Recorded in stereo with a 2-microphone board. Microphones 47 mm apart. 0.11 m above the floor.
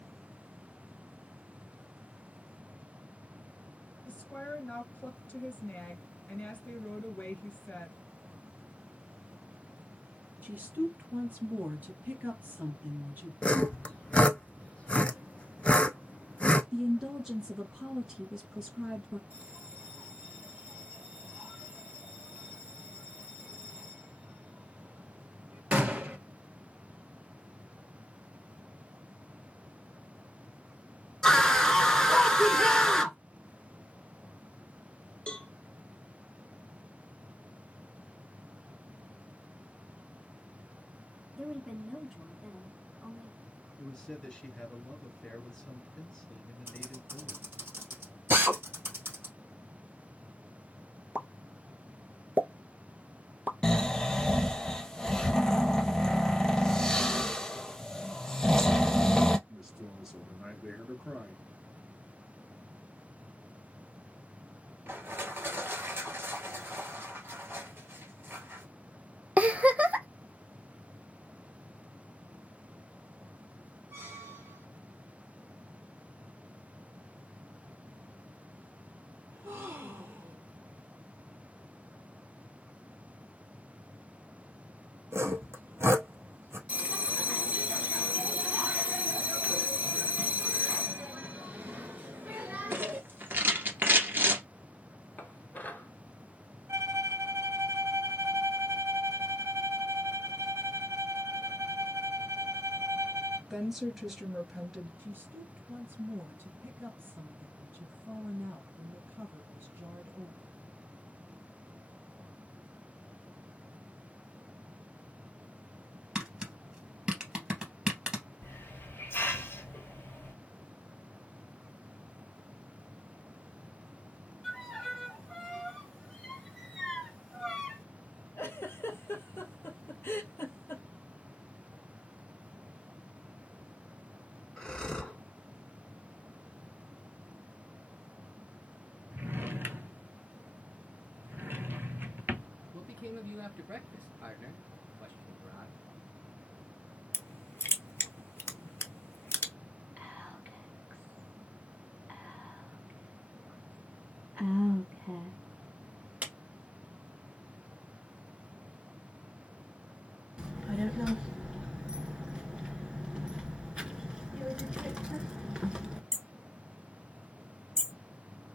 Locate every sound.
4.0 s a woman speaking: 25° left (ahead or behind), 1.3 m
10.4 s a woman speaking: 40° right (ahead or behind), 2 m
13.4 s sawing: 25° left (ahead or behind), 0.6 m
16.7 s a woman speaking: 15° right (ahead or behind), 1.1 m
19.3 s a bell: 35° right (ahead or behind), 2.5 m
25.7 s a gunshot: 35° right (ahead or behind), 1.5 m
31.2 s a scream: 10° left (ahead or behind), 1.2 m
35.3 s a cowbell: 20° left (ahead or behind), 0.7 m
41.3 s a woman speaking: 5° right (ahead or behind), 1.2 m
43.8 s a man speaking: 10° left (ahead or behind), 1.7 m
46.7 s typing on a keyboard: 55° right (ahead or behind), 2 m
48.3 s a drill: 45° right (ahead or behind), 2.5 m
51.1 s a pop: 35° right (ahead or behind), 0.5 m
53.6 s snoring: 15° left (ahead or behind), 0.5 m
59.5 s a man speaking: 5° right (ahead or behind), 1.3 m
64.9 s crushing: 50° right (ahead or behind), 2.5 m
69.4 s a giggle: 30° right (ahead or behind), 0.6 m
73.9 s a squeak: 55° right (ahead or behind), 1.3 m
79.3 s a gasp: 55° right (ahead or behind), 2.5 m
85.1 s sawing: 70° right (ahead or behind), 1.2 m
86.7 s a bell: 35° right (ahead or behind), 1.3 m
92.7 s a rattle: 45° right (ahead or behind), 1.7 m
95.2 s dishes clattering: 45° left (ahead or behind), 1.0 m
96.7 s a violin: 70° right (ahead or behind), 1.4 m
103.5 s a woman speaking: 10° right (ahead or behind), 2 m
105.0 s a woman speaking: 45° right (ahead or behind), 2.5 m
116.2 s tapping: 20° right (ahead or behind), 2 m
118.4 s a hiss: 55° left (ahead or behind), 1.1 m
124.4 s a violin: 5° left (ahead or behind), 1.5 m
128.4 s a giggle: 55° left (ahead or behind), 1.0 m
134.6 s breathing: 15° left (ahead or behind), 1.5 m
139.1 s a drawer: 50° right (ahead or behind), 0.7 m
142.7 s a man speaking: 40° right (ahead or behind), 1.3 m
147.1 s crushing: 60° left (ahead or behind), 0.6 m
150.0 s whispering: 45° right (ahead or behind), 2.5 m
156.2 s a clap: 30° right (ahead or behind), 1.2 m
160.4 s a child speaking: 20° right (ahead or behind), 0.7 m
166.1 s hammering: 15° left (ahead or behind), 1.1 m